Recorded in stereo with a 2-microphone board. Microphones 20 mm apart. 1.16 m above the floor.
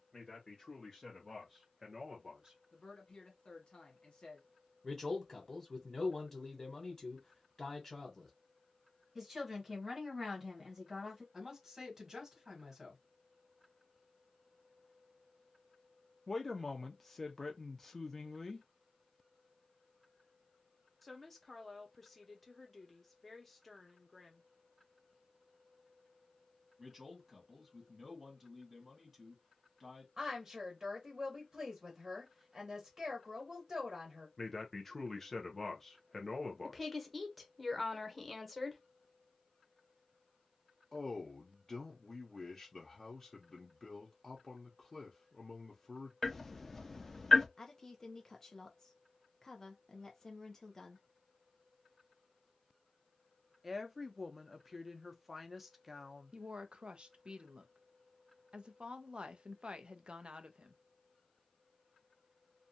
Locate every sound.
0.1 s a man speaking: 35° left (ahead or behind), 1.3 m; by 2.6 s 50° right (ahead or behind), 1.0 m
2.7 s a man speaking: 55° left (ahead or behind), 1.2 m
4.8 s a man speaking: 15° left (ahead or behind), 1.0 m
9.2 s a woman speaking: 20° right (ahead or behind), 1.4 m
11.3 s a man speaking: 20° right (ahead or behind), 1.4 m
16.3 s a man speaking: 10° left (ahead or behind), 0.7 m
21.0 s a woman speaking: 10° left (ahead or behind), 0.8 m
26.8 s a man speaking: 10° right (ahead or behind), 1.7 m
30.2 s a woman speaking: 30° right (ahead or behind), 0.9 m
34.4 s a man speaking: 5° left (ahead or behind), 0.6 m
36.6 s a woman speaking: 5° left (ahead or behind), 0.9 m
40.9 s a man speaking: 15° left (ahead or behind), 0.7 m
46.2 s ticking: 15° left (ahead or behind), 0.5 m
47.6 s a woman speaking: 20° left (ahead or behind), 0.6 m
53.6 s a woman speaking: 5° right (ahead or behind), 0.6 m
56.3 s a woman speaking: 65° right (ahead or behind), 0.5 m